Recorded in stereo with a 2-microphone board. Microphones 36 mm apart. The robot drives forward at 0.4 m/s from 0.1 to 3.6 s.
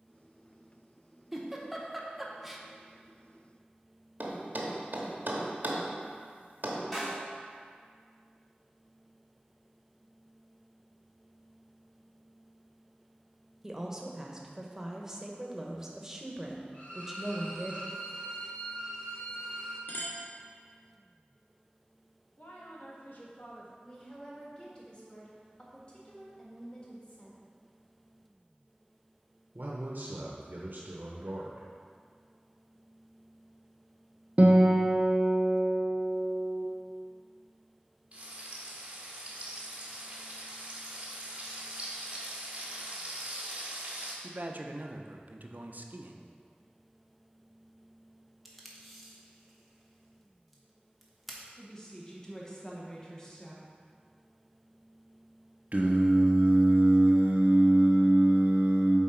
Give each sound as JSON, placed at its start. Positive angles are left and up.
{"t": 1.3, "sound": "a giggle", "side_deg": 0, "distance_m": 0.9}
{"t": 4.2, "sound": "a thud", "side_deg": -60, "distance_m": 1.0}
{"t": 6.9, "sound": "a snare drum", "side_deg": 0, "distance_m": 1.7}
{"t": 13.6, "sound": "a woman speaking", "side_deg": -15, "distance_m": 0.8}
{"t": 16.7, "sound": "a violin", "side_deg": 45, "distance_m": 2.0}
{"t": 19.9, "sound": "a clink", "side_deg": 75, "distance_m": 1.2}
{"t": 22.4, "sound": "a woman speaking", "side_deg": 65, "distance_m": 1.3}
{"t": 23.8, "sound": "a woman speaking", "side_deg": 30, "distance_m": 1.7}
{"t": 29.6, "sound": "a man speaking", "side_deg": -65, "distance_m": 0.7}
{"t": 34.4, "sound": "a guitar", "side_deg": -45, "distance_m": 0.6}
{"t": 38.1, "sound": "frying", "side_deg": -40, "distance_m": 1.4}
{"t": 44.2, "sound": "a man speaking", "side_deg": -55, "distance_m": 0.6}
{"t": 48.5, "sound": "tape being pulled", "side_deg": -5, "distance_m": 1.0}
{"t": 51.6, "sound": "a woman speaking", "side_deg": 15, "distance_m": 1.0}
{"t": 55.7, "sound": "singing", "side_deg": -45, "distance_m": 0.6}